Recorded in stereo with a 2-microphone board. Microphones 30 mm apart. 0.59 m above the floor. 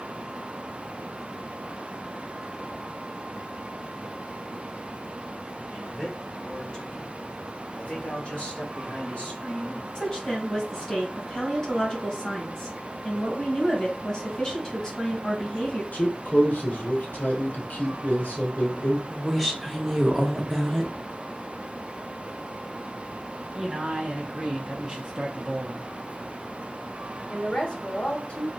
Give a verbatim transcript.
I think I'll just step behind the screen. Such then was the state of paleontological science, and what we knew of it was sufficient to explain our behavior. Chip closed his lips tightly to keep in something in. I wish I knew all about it. He and I agreed that we should start the bowling. And the rest were all too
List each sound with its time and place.
5.7 s a man speaking: 5° left (ahead or behind), 2 m; by 9.8 s 60° left (ahead or behind), 2.5 m
9.9 s a woman speaking: 25° left (ahead or behind), 2.5 m
15.9 s a man speaking: 65° left (ahead or behind), 1.9 m
19.1 s a woman speaking: 5° left (ahead or behind), 1.3 m
23.6 s a man speaking: 20° right (ahead or behind), 0.8 m
27.3 s a woman speaking: 45° left (ahead or behind), 1.9 m